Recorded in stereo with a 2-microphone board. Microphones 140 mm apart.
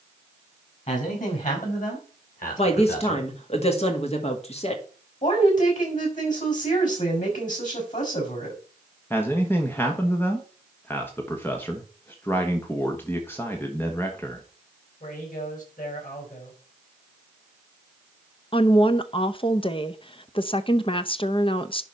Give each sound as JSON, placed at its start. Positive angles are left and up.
{"t": 0.9, "sound": "a man speaking", "side_deg": 55, "distance_m": 5.5}
{"t": 2.6, "sound": "a woman speaking", "side_deg": 45, "distance_m": 2.0}
{"t": 5.2, "sound": "a woman speaking", "side_deg": 60, "distance_m": 5.5}
{"t": 9.1, "sound": "a man speaking", "side_deg": 15, "distance_m": 1.3}
{"t": 15.0, "sound": "a man speaking", "side_deg": 65, "distance_m": 5.0}
{"t": 18.5, "sound": "a woman speaking", "side_deg": 40, "distance_m": 0.7}